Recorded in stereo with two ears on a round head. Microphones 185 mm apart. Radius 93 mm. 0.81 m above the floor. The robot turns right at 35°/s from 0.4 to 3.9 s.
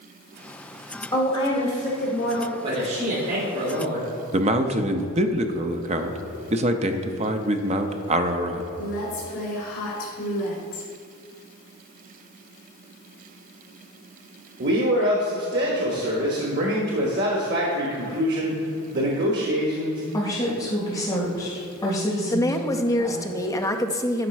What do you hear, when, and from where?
1.1 s a woman speaking: 15° left, 3 m; by 2.5 s 65° left, 3 m
2.6 s a man speaking: 155° right, 3 m; by 4.1 s 110° right, 3 m
4.3 s a man speaking: 30° right (ahead or behind), 0.6 m
8.8 s a woman speaking: 80° left, 2.0 m
14.6 s a man speaking: 55° right (ahead or behind), 1.2 m
20.1 s a woman speaking: 20° left (ahead or behind), 3 m
22.3 s a woman speaking: 15° left (ahead or behind), 0.6 m